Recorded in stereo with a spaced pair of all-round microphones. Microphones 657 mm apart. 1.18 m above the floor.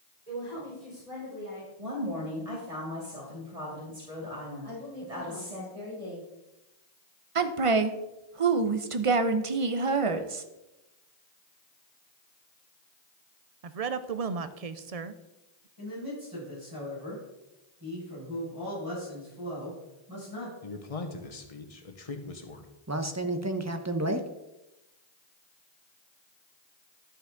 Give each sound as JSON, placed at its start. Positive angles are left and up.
{"t": 0.3, "sound": "a woman speaking", "side_deg": -75, "distance_m": 4.5}
{"t": 1.8, "sound": "a woman speaking", "side_deg": -70, "distance_m": 2.5}
{"t": 4.6, "sound": "a woman speaking", "side_deg": -60, "distance_m": 4.5}
{"t": 7.3, "sound": "a woman speaking", "side_deg": -55, "distance_m": 0.7}
{"t": 13.6, "sound": "a woman speaking", "side_deg": -65, "distance_m": 0.6}
{"t": 15.8, "sound": "a man speaking", "side_deg": -35, "distance_m": 5.5}
{"t": 20.6, "sound": "a man speaking", "side_deg": 60, "distance_m": 1.2}
{"t": 22.9, "sound": "a man speaking", "side_deg": -25, "distance_m": 0.8}